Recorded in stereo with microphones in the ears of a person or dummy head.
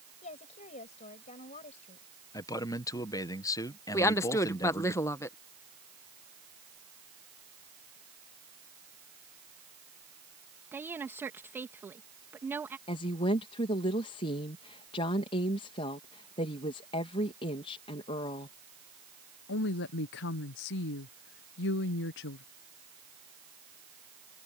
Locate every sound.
0.2 s a woman speaking: 40° left (ahead or behind)
2.3 s a man speaking: 25° left (ahead or behind)
3.9 s a woman speaking: 15° left (ahead or behind)
10.7 s a woman speaking: 20° right (ahead or behind)
12.9 s a woman speaking: 30° left (ahead or behind)
19.5 s a woman speaking: 65° left (ahead or behind)